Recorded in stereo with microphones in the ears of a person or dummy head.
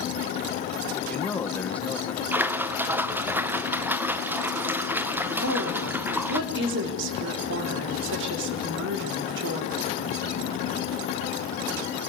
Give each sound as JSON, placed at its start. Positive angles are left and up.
{"t": 0.9, "sound": "a man speaking", "side_deg": 10, "distance_m": 1.3}
{"t": 2.3, "sound": "a splash", "side_deg": -5, "distance_m": 0.5}
{"t": 5.4, "sound": "a woman speaking", "side_deg": -80, "distance_m": 4.0}